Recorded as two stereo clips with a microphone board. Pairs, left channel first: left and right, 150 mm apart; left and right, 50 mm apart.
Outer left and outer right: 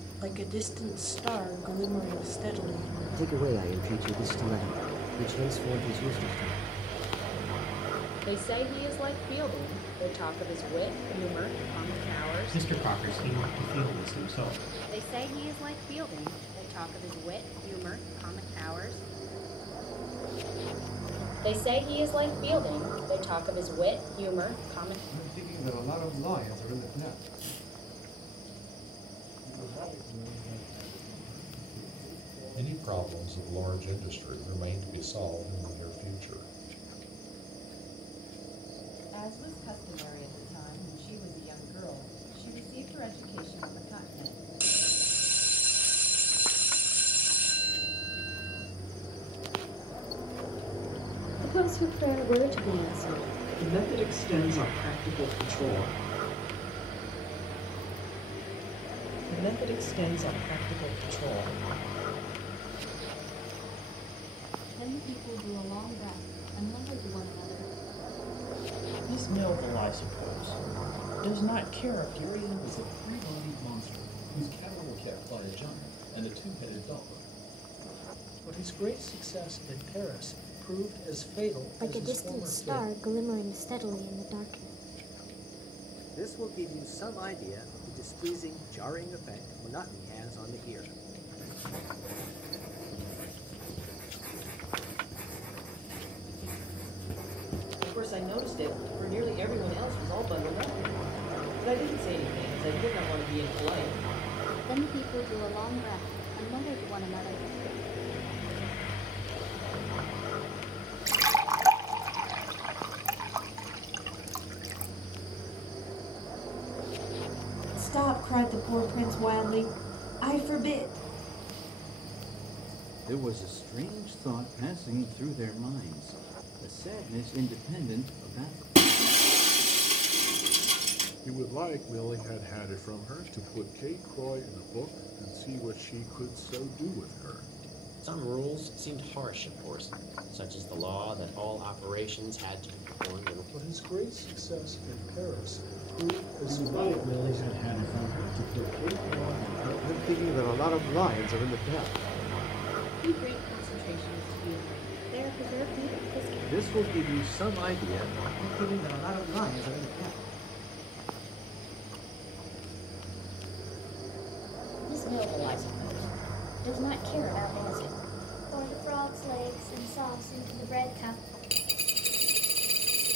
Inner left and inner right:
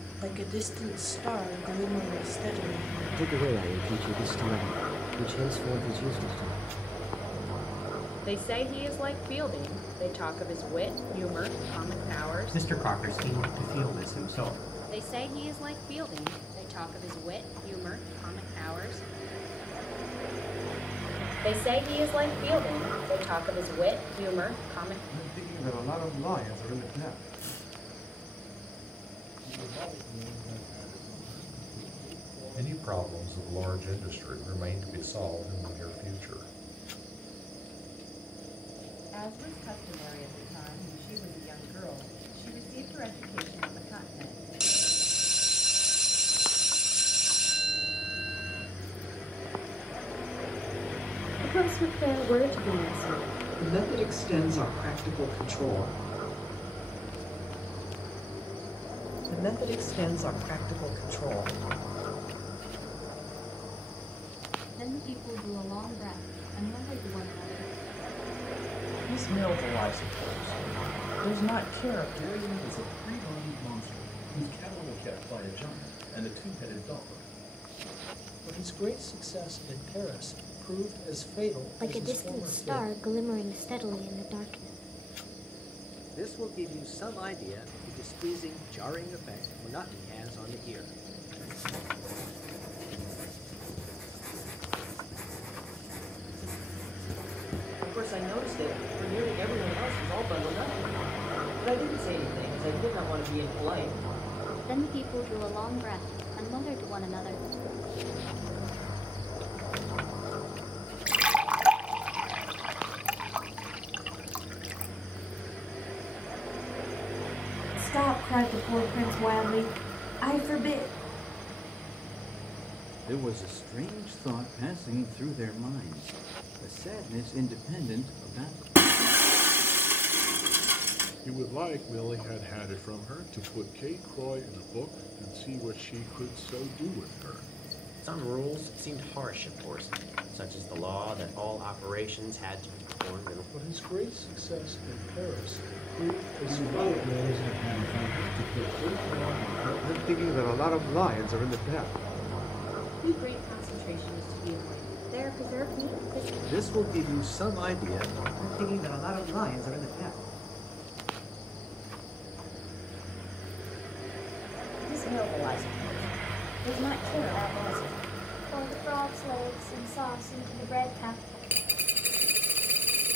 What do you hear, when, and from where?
0.2 s a woman speaking: 5° right (ahead or behind), 2.5 m
3.2 s a man speaking: 25° right (ahead or behind), 0.8 m
8.3 s a woman speaking: 30° left (ahead or behind), 1.1 m
12.5 s a man speaking: 60° left (ahead or behind), 3.5 m
14.9 s a woman speaking: 10° right (ahead or behind), 1.1 m
21.4 s a woman speaking: 35° right (ahead or behind), 2 m
25.1 s a man speaking: 50° left (ahead or behind), 3.5 m
27.4 s tearing paper: 60° left (ahead or behind), 2.5 m
29.4 s a man speaking: 45° right (ahead or behind), 2 m
32.5 s a man speaking: 45° right (ahead or behind), 2.5 m
39.1 s a woman speaking: 35° left (ahead or behind), 2 m
44.6 s a bell: 15° right (ahead or behind), 1.1 m
51.4 s a woman speaking: 40° left (ahead or behind), 1.4 m
53.6 s a man speaking: 5° right (ahead or behind), 6 m
59.3 s a man speaking: 55° left (ahead or behind), 1.9 m
64.8 s a woman speaking: 30° left (ahead or behind), 3 m
69.1 s a woman speaking: 65° left (ahead or behind), 2.5 m
72.2 s a man speaking: 45° left (ahead or behind), 7 m
78.5 s a man speaking: 5° left (ahead or behind), 1.4 m
81.8 s a woman speaking: 25° right (ahead or behind), 0.9 m
86.1 s a man speaking: 20° left (ahead or behind), 1.0 m
91.4 s writing: 10° left (ahead or behind), 4 m
97.8 s a man speaking: 40° right (ahead or behind), 2.5 m
104.7 s a woman speaking: 25° left (ahead or behind), 1.2 m
111.1 s a splash: 20° right (ahead or behind), 0.7 m
117.8 s a woman speaking: 40° left (ahead or behind), 3 m
123.1 s a man speaking: 30° right (ahead or behind), 1.1 m
128.8 s breaking glass: 50° right (ahead or behind), 1.8 m
131.2 s a man speaking: 20° left (ahead or behind), 1.1 m
138.0 s a man speaking: 40° right (ahead or behind), 1.4 m
143.5 s a man speaking: 25° right (ahead or behind), 1.7 m
146.5 s a man speaking: 30° left (ahead or behind), 5.5 m
149.8 s a man speaking: 25° left (ahead or behind), 1.1 m
153.0 s a woman speaking: 65° left (ahead or behind), 5.5 m
155.1 s a woman speaking: 55° right (ahead or behind), 1.2 m
156.5 s a man speaking: 10° right (ahead or behind), 1.1 m
158.4 s a man speaking: 20° left (ahead or behind), 3.5 m
164.9 s a woman speaking: 50° left (ahead or behind), 3 m
168.5 s a woman speaking: 65° left (ahead or behind), 3 m
171.4 s a dropped coin: 40° right (ahead or behind), 0.5 m